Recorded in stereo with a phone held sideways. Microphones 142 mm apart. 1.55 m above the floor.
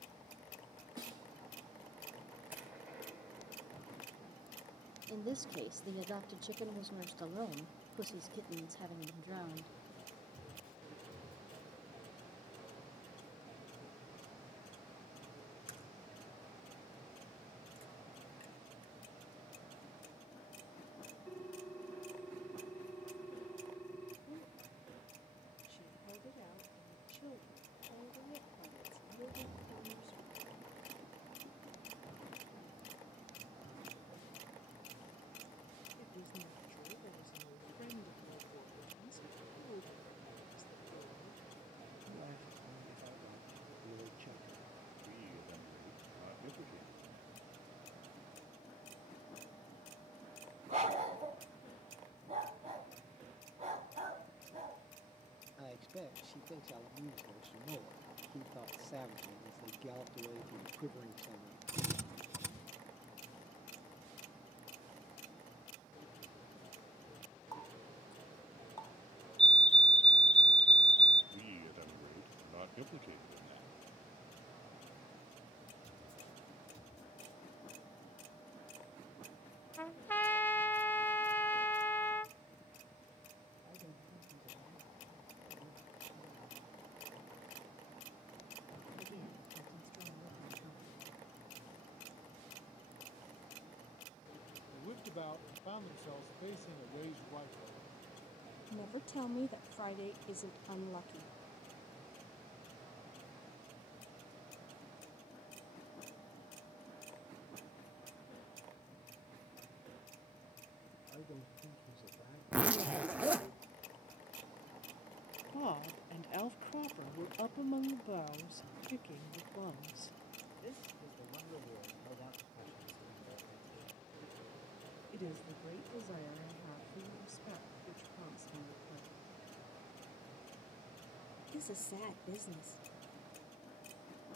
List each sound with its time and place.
1.0 s a snare drum: 30° right (ahead or behind), 5 m
2.5 s a gunshot: 10° right (ahead or behind), 7 m
5.1 s a woman speaking: 30° right (ahead or behind), 0.9 m
10.3 s a man speaking: 75° right (ahead or behind), 2.5 m
15.7 s a crack: 40° right (ahead or behind), 7 m
21.3 s a ringtone: 10° left (ahead or behind), 3 m
24.3 s a woman speaking: 45° left (ahead or behind), 3 m
29.3 s a splash: 35° right (ahead or behind), 4 m
36.0 s a woman speaking: 70° left (ahead or behind), 0.8 m
42.1 s a man speaking: 65° right (ahead or behind), 0.8 m
45.0 s a man speaking: 70° right (ahead or behind), 0.7 m
50.7 s a dog barking: 50° right (ahead or behind), 3.5 m
55.6 s a man speaking: centre (ahead or behind), 0.7 m
61.7 s a drill: 20° right (ahead or behind), 2 m
67.5 s a running tap: 25° left (ahead or behind), 1.8 m
69.4 s a fire alarm: 50° left (ahead or behind), 0.9 m
71.3 s a man speaking: 45° right (ahead or behind), 0.5 m
75.8 s a man speaking: 55° left (ahead or behind), 4 m
79.8 s a trumpet: 15° left (ahead or behind), 0.5 m
83.6 s a man speaking: 15° right (ahead or behind), 4.5 m
88.9 s a woman speaking: 15° right (ahead or behind), 7.5 m
94.7 s a man speaking: 50° left (ahead or behind), 0.6 m
98.7 s a woman speaking: 40° left (ahead or behind), 0.6 m
111.1 s a man speaking: 30° left (ahead or behind), 1.2 m
112.5 s a zipper: 10° right (ahead or behind), 0.8 m
115.5 s a woman speaking: 60° left (ahead or behind), 0.5 m
120.6 s a man speaking: 70° left (ahead or behind), 1.3 m
125.1 s a woman speaking: 55° left (ahead or behind), 1.3 m
131.5 s a woman speaking: 75° left (ahead or behind), 0.7 m